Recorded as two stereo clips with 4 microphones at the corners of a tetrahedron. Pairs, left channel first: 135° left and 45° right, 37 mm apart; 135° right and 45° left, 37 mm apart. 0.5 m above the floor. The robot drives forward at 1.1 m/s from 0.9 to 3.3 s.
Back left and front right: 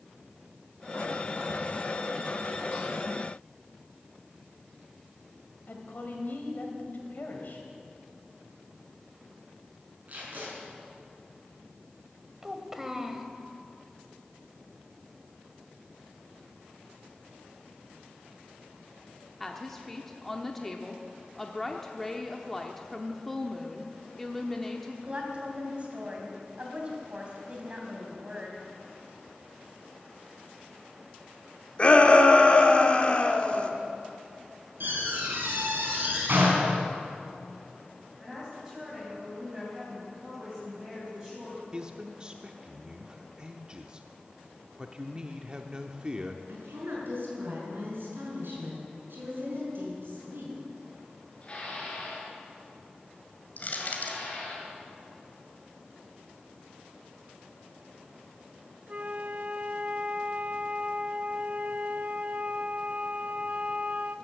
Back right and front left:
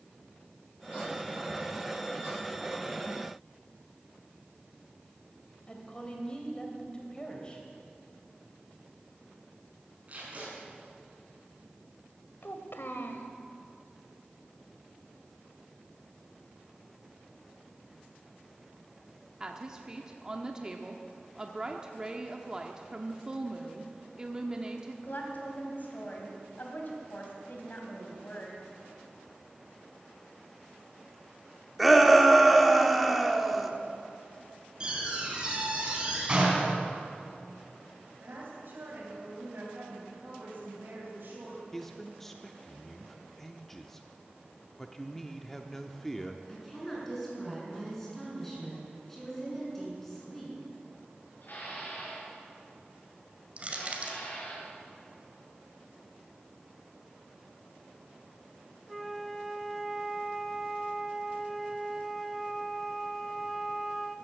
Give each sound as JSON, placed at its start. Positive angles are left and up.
{"t": 5.7, "sound": "a woman speaking", "azimuth_deg": 160, "distance_m": 3.0}
{"t": 10.1, "sound": "tape being pulled", "azimuth_deg": -5, "distance_m": 6.0}
{"t": 12.4, "sound": "a child speaking", "azimuth_deg": -125, "distance_m": 1.7}
{"t": 19.4, "sound": "a woman speaking", "azimuth_deg": 70, "distance_m": 1.0}
{"t": 25.0, "sound": "a woman speaking", "azimuth_deg": -100, "distance_m": 3.5}
{"t": 31.8, "sound": "a shout", "azimuth_deg": 130, "distance_m": 1.4}
{"t": 34.8, "sound": "a door slam", "azimuth_deg": -20, "distance_m": 3.5}
{"t": 38.2, "sound": "a woman speaking", "azimuth_deg": 25, "distance_m": 3.5}
{"t": 41.7, "sound": "a man speaking", "azimuth_deg": -65, "distance_m": 0.7}
{"t": 46.5, "sound": "a woman speaking", "azimuth_deg": -55, "distance_m": 6.0}
{"t": 51.4, "sound": "dishes clattering", "azimuth_deg": -165, "distance_m": 5.5}
{"t": 53.6, "sound": "crushing", "azimuth_deg": 100, "distance_m": 2.0}
{"t": 58.9, "sound": "a flute", "azimuth_deg": -45, "distance_m": 0.7}